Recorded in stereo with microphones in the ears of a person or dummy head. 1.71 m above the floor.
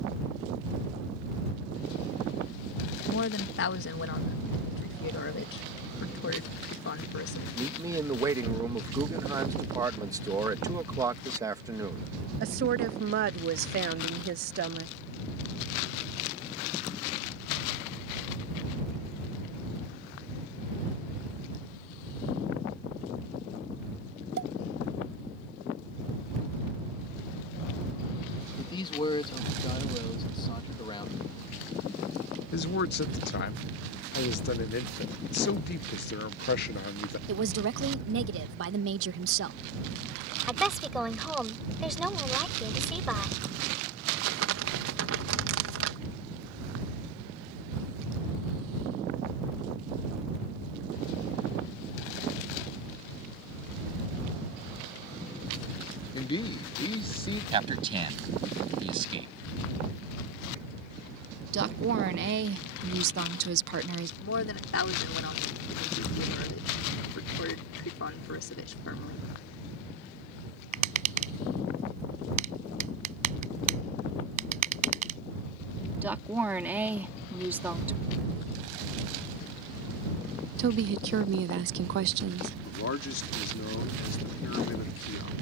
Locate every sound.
3.0 s a woman speaking: 70° left (ahead or behind)
7.5 s a man speaking: 20° right (ahead or behind)
12.4 s a woman speaking: 55° right (ahead or behind)
24.4 s a pop: 65° right (ahead or behind)
28.6 s a man speaking: 25° left (ahead or behind)
32.5 s a man speaking: 55° left (ahead or behind)
37.3 s a woman speaking: 70° right (ahead or behind)
40.5 s a woman speaking: centre (ahead or behind)
44.2 s crumpling: 80° right
56.1 s a man speaking: 25° left (ahead or behind)
57.5 s a man speaking: 30° right (ahead or behind)
61.5 s a woman speaking: 65° right (ahead or behind)
64.2 s a woman speaking: 80° left
70.7 s tapping: 45° right (ahead or behind)
76.0 s a woman speaking: 10° right (ahead or behind)
80.6 s a woman speaking: 60° right (ahead or behind)
82.7 s a man speaking: 80° left